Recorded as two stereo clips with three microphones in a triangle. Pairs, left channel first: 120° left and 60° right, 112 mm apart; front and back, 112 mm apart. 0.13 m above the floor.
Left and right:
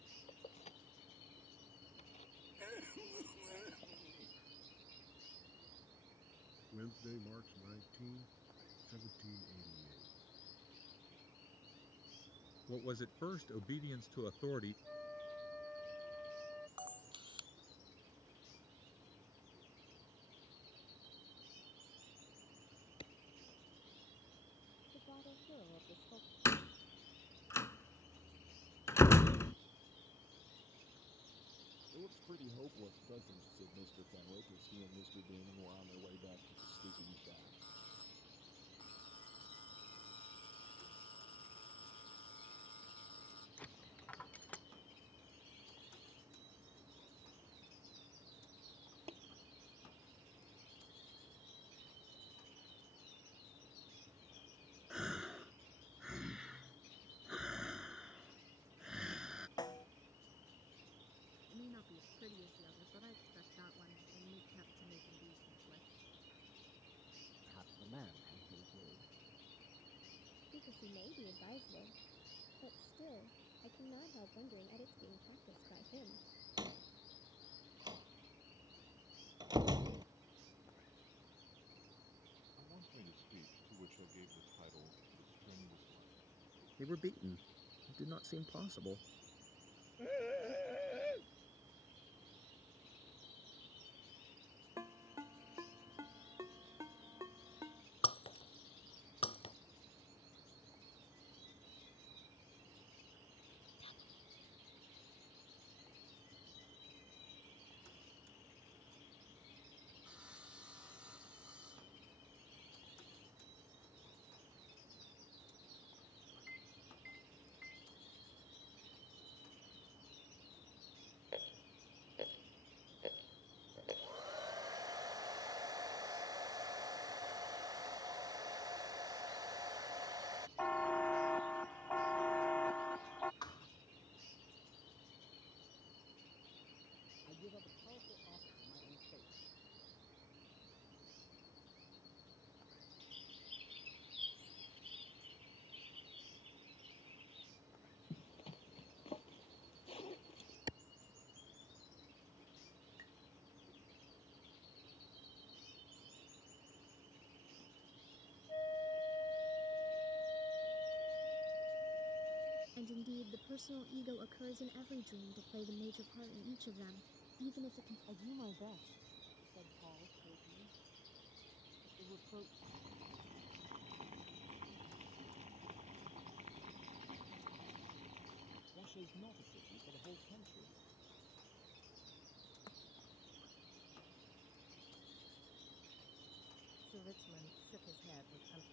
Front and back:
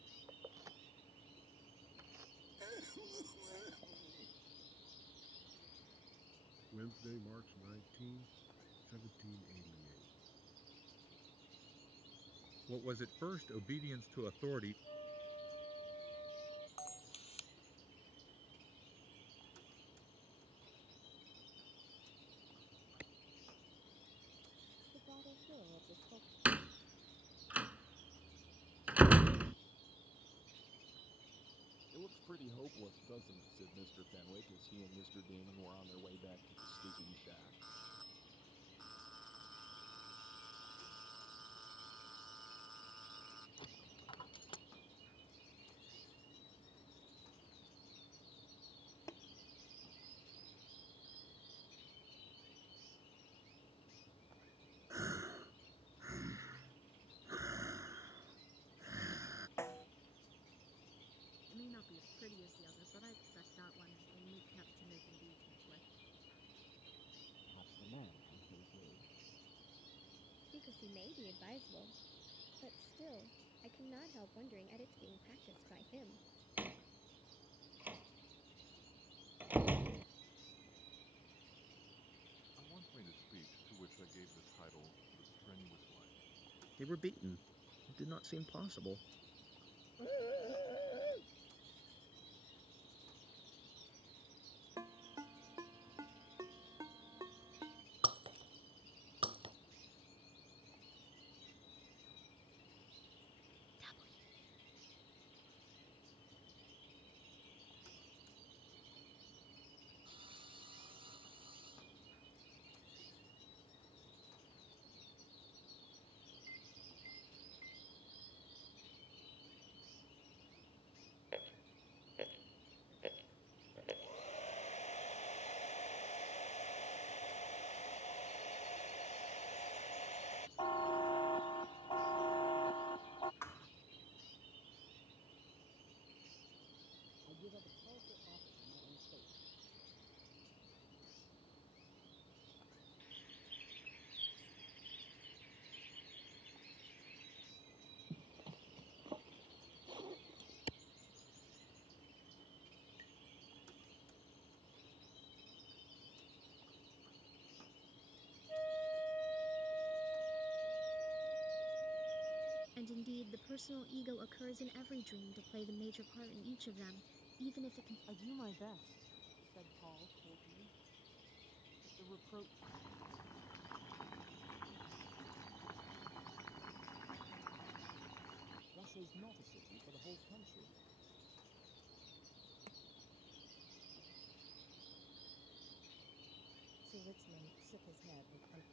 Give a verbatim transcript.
Wednesday, March nineteenth, seventeen eighty-eight. What was at first obedience to authority the bottle fill of the sculpture. It looks pretty hopeless, doesn't it? Said Mister Fenwick as he and Mister Damon were on their way back to the sleeping shack. It may not be as pretty as the other, but I expect that one will make Captain making amusements with. Perhaps the man can think new. Secrecy may be advisable, but still, I cannot help wondering at its being practiced by him. I once made a speech to which I gave the title, The Strenuous Life. They were beaten. It did not seem possible. I give up a powerful office in my own state. And indeed, the personal ego occurs in every dream to play the major part in each of them, even if it can... I do my best, said Paul coldly. But the reproach... Russia is not a city for the whole country. Sir Richmond shook his head with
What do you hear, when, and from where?
0.3 s keys jangling: 120° left; by 2.3 s 115° left
2.6 s a cough: 130° right
6.7 s a man speaking: 120° right
12.7 s a man speaking: 125° left
14.8 s a flute: 30° left
16.8 s a camera shutter: 20° right
23.0 s a clap: 105° left
24.9 s a woman speaking: 155° left
26.4 s a door slam: 125° left
31.9 s a man speaking: 80° right
36.6 s a doorbell: 90° left
43.6 s a dropped coin: 45° left
49.1 s tapping: 60° right
54.9 s a gasp: 140° right
59.6 s a snare drum: 65° left
61.5 s a woman speaking: 50° right
67.5 s a man speaking: 20° left
70.5 s a woman speaking: 90° left
76.6 s a door slam: 105° right
82.6 s a man speaking: 60° right
86.8 s a man speaking: 100° right
90.0 s a scream: 35° left
94.8 s a ringtone: 120° right
98.0 s breaking glass: 150° left
103.8 s whispering: 90° left
110.0 s sawing: 140° right
116.5 s a microwave: 25° left
121.3 s an alarm: 110° right
123.9 s a hair dryer: 5° right
130.6 s a buzzer: 40° left
133.4 s a thud: 70° left
137.2 s a man speaking: 175° right
143.0 s a bird: 75° right
148.1 s a zipper: 140° left
150.7 s a clap: 15° right
153.0 s tapping: straight ahead
158.5 s a flute: 75° left
162.8 s a woman speaking: 85° right
168.1 s a woman speaking: 80° right
172.6 s boiling: 65° right
178.7 s a man speaking: 120° left
182.7 s chopping: 170° left
186.8 s a woman speaking: 165° right